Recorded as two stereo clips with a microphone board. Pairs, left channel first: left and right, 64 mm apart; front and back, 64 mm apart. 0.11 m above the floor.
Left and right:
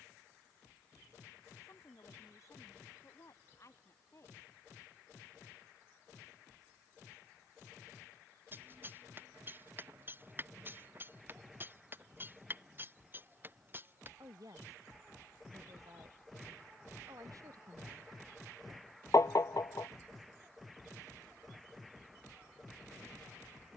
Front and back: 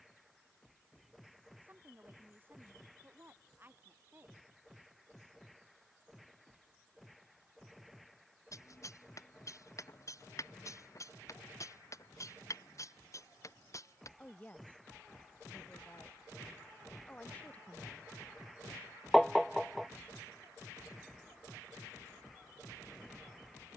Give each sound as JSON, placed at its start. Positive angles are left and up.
{"t": 1.6, "sound": "a woman speaking", "azimuth_deg": 125}
{"t": 8.5, "sound": "scissors", "azimuth_deg": -35}
{"t": 14.2, "sound": "a woman speaking", "azimuth_deg": -65}
{"t": 19.1, "sound": "tapping", "azimuth_deg": 90}